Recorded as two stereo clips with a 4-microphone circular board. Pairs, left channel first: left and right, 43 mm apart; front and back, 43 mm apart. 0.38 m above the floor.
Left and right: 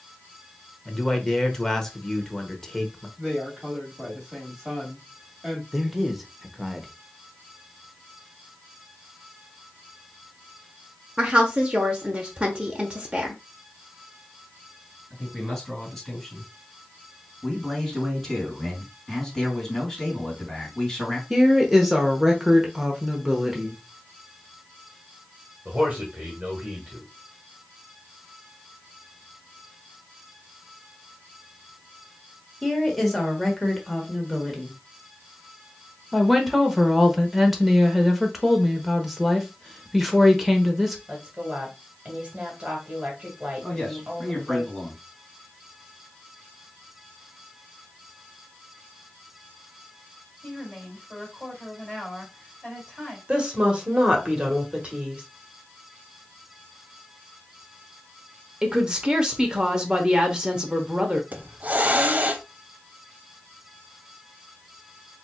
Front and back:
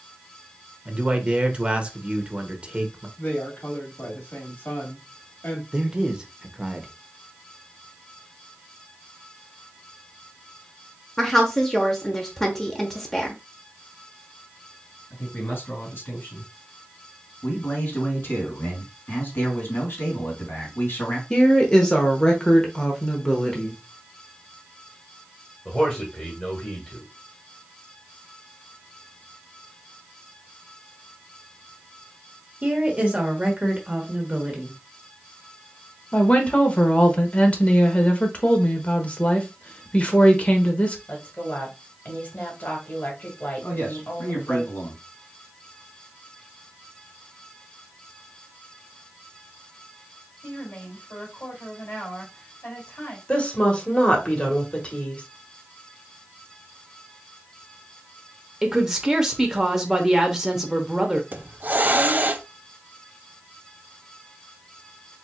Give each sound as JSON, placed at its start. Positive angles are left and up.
{"t": 0.8, "sound": "a man speaking", "azimuth_deg": 160, "distance_m": 0.9}
{"t": 3.2, "sound": "a woman speaking", "azimuth_deg": -10, "distance_m": 2.5}
{"t": 5.7, "sound": "a man speaking", "azimuth_deg": 180, "distance_m": 0.8}
{"t": 11.2, "sound": "a woman speaking", "azimuth_deg": -60, "distance_m": 0.9}
{"t": 15.1, "sound": "a man speaking", "azimuth_deg": 5, "distance_m": 3.0}
{"t": 17.4, "sound": "a man speaking", "azimuth_deg": 10, "distance_m": 2.5}
{"t": 21.3, "sound": "a woman speaking", "azimuth_deg": -15, "distance_m": 0.9}
{"t": 25.6, "sound": "a man speaking", "azimuth_deg": -55, "distance_m": 1.7}
{"t": 32.6, "sound": "a woman speaking", "azimuth_deg": 170, "distance_m": 1.3}
{"t": 36.1, "sound": "a woman speaking", "azimuth_deg": -5, "distance_m": 1.0}
{"t": 41.1, "sound": "a woman speaking", "azimuth_deg": -30, "distance_m": 2.0}
{"t": 43.6, "sound": "a man speaking", "azimuth_deg": 10, "distance_m": 2.5}
{"t": 50.4, "sound": "a woman speaking", "azimuth_deg": 0, "distance_m": 3.0}
{"t": 53.3, "sound": "a woman speaking", "azimuth_deg": -40, "distance_m": 1.5}
{"t": 58.6, "sound": "a woman speaking", "azimuth_deg": -120, "distance_m": 0.8}
{"t": 61.3, "sound": "a hiss", "azimuth_deg": -140, "distance_m": 0.5}